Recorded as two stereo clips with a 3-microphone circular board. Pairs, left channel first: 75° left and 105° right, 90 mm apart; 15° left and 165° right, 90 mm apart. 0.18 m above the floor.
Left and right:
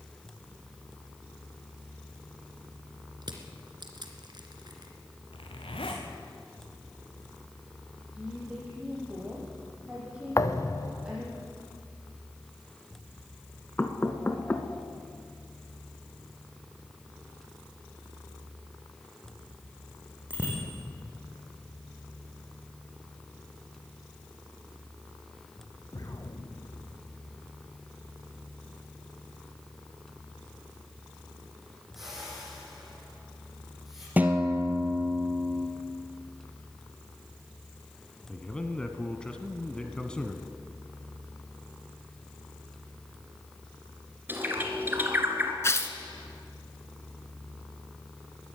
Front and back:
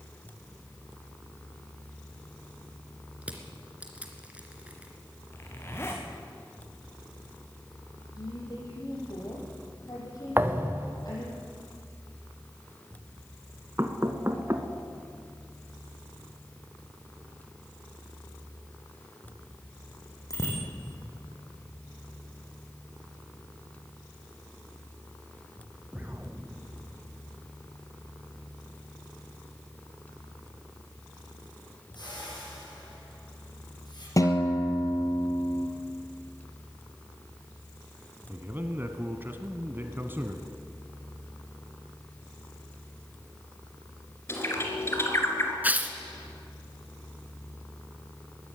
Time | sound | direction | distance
3.2 | crushing | 90° right | 2.5 m
5.3 | a zipper | 80° left | 4 m
8.2 | a woman speaking | 30° right | 7.5 m
10.4 | a thud | 130° left | 2.0 m
13.8 | knocking | 140° left | 1.6 m
20.3 | a bicycle bell | 35° right | 6.5 m
25.9 | an explosion | 120° left | 2.5 m
31.9 | a whoosh | 20° right | 8 m
34.2 | a guitar | 35° right | 1.9 m
38.3 | a man speaking | 145° left | 1.4 m
44.3 | a bird | 40° right | 3 m
45.6 | tearing paper | 125° left | 1.5 m